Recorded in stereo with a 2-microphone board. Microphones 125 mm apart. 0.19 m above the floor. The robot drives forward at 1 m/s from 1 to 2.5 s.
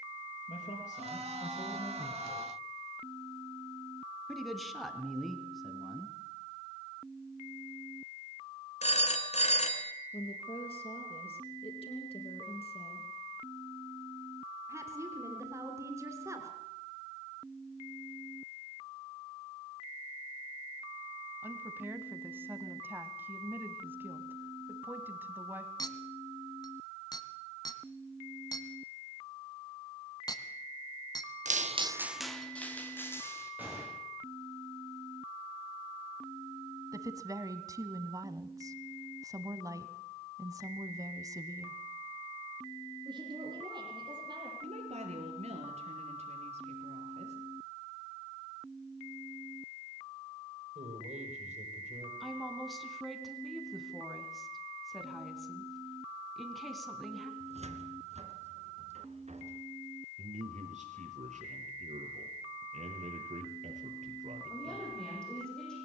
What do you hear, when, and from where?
0.5 s a man speaking: 70° left (ahead or behind), 5 m
4.3 s a man speaking: centre (ahead or behind), 1.7 m
8.8 s a phone ringing: 60° left (ahead or behind), 1.5 m
10.1 s a woman speaking: 50° left (ahead or behind), 3.5 m
14.7 s a woman speaking: 25° right (ahead or behind), 3 m
21.4 s a woman speaking: 15° right (ahead or behind), 1.3 m
25.8 s a clink: 30° left (ahead or behind), 1.2 m
31.4 s footsteps: 75° right (ahead or behind), 0.6 m; by 33.5 s 20° left (ahead or behind), 3 m
33.6 s a gunshot: 15° right (ahead or behind), 7 m
36.9 s a woman speaking: 25° right (ahead or behind), 1.1 m
43.0 s a woman speaking: 35° right (ahead or behind), 7.5 m
44.6 s a woman speaking: 60° right (ahead or behind), 4.5 m
50.8 s a man speaking: 70° right (ahead or behind), 5.5 m
52.2 s a woman speaking: centre (ahead or behind), 2 m
57.4 s a cupboard door: 60° right (ahead or behind), 1.5 m
60.2 s a man speaking: 75° right (ahead or behind), 4 m
64.5 s a woman speaking: 5° left (ahead or behind), 8.5 m